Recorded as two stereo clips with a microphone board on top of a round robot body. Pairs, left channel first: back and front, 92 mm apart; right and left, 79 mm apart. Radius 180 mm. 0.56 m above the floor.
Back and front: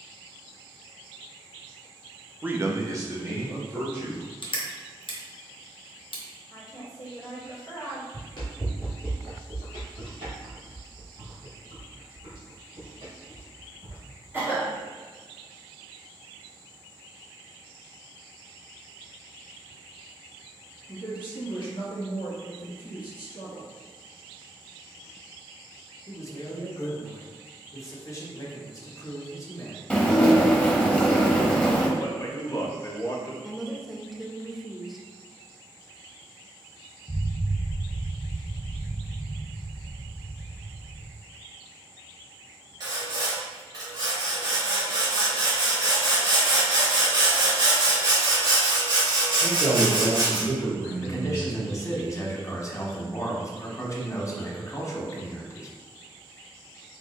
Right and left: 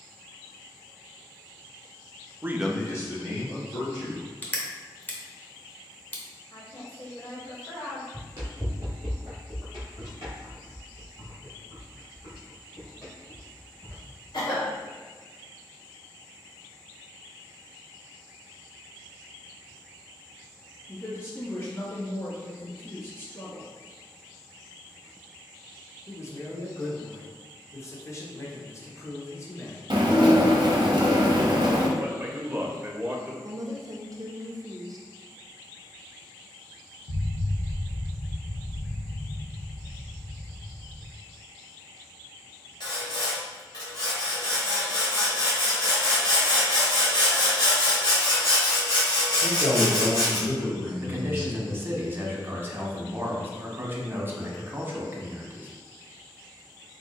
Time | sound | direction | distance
2.4 | a man speaking | 65° left | 0.7 m
4.4 | crushing | 160° right | 0.9 m
6.5 | a woman speaking | 125° right | 1.8 m
8.1 | running footsteps | 140° left | 0.7 m
14.3 | a cough | 65° right | 1.3 m
20.9 | a woman speaking | 155° right | 1.6 m
26.1 | a man speaking | 135° right | 1.3 m
29.9 | dishes clattering | 105° left | 0.9 m
32.0 | a man speaking | 150° left | 0.8 m
33.4 | a woman speaking | 90° left | 0.8 m
37.1 | an explosion | 105° right | 0.6 m
42.8 | sawing | 50° right | 0.6 m
49.4 | a man speaking | 50° right | 1.9 m
51.0 | a man speaking | 140° left | 1.0 m